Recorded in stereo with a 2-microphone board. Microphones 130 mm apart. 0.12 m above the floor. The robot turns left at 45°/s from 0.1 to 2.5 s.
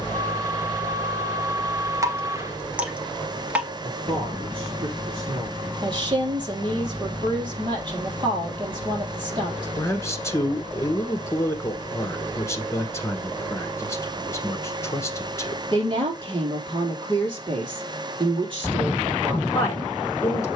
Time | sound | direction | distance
2.0 | dripping | 25° right (ahead or behind) | 0.9 m
3.8 | a man speaking | 40° right (ahead or behind) | 3.5 m
5.8 | a woman speaking | 35° right (ahead or behind) | 3 m
9.8 | a man speaking | 20° left (ahead or behind) | 1.1 m
15.7 | a woman speaking | 40° right (ahead or behind) | 3 m
19.5 | a woman speaking | 25° left (ahead or behind) | 1.1 m